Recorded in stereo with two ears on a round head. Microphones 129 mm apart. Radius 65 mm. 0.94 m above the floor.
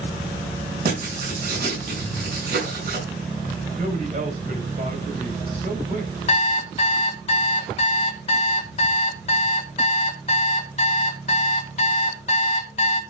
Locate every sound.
0.8 s writing: 75° right (ahead or behind), 6.5 m
3.7 s a man speaking: 55° right (ahead or behind), 4.5 m
6.3 s an alarm clock: 45° left (ahead or behind), 1.6 m